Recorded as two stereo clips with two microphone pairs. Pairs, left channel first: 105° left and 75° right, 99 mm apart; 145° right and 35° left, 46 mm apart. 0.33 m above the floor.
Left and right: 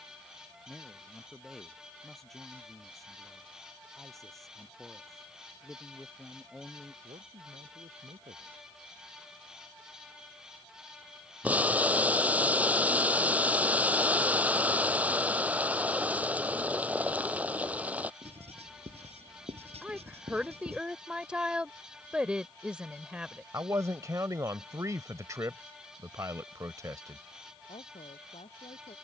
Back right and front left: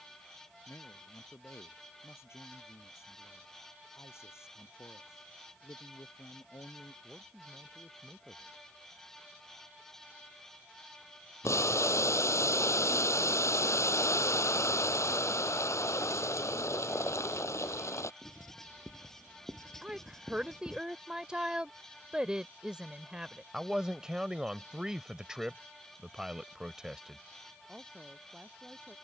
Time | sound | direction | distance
0.7 | a man speaking | 165° right | ?
7.0 | a man speaking | 60° right | ?
11.4 | boiling | 150° right | ?
18.2 | writing | 65° right | ?
19.8 | a woman speaking | 5° right | ?
23.5 | a man speaking | 35° right | ?
27.7 | a woman speaking | 115° left | ?